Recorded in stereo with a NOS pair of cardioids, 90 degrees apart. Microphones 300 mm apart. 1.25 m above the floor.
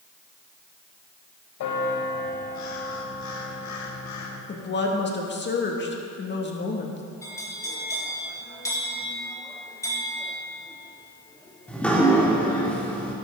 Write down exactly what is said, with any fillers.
The blood must have surged in those moments.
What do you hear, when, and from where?
1.6 s a bell: 70° left, 1.6 m
4.5 s a woman speaking: 35° left, 2.5 m
7.2 s a bell: 10° left, 2.5 m
11.7 s dripping: 5° left, 2 m